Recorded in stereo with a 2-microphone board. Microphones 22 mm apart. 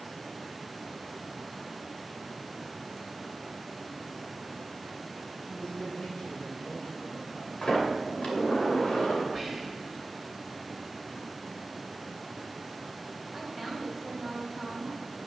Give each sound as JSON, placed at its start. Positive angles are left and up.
{"t": 5.5, "sound": "a man speaking", "side_deg": 80, "distance_m": 3.5}
{"t": 7.6, "sound": "a sliding door", "side_deg": 50, "distance_m": 2.5}
{"t": 9.3, "sound": "whispering", "side_deg": 5, "distance_m": 4.5}
{"t": 13.3, "sound": "a woman speaking", "side_deg": 0, "distance_m": 4.5}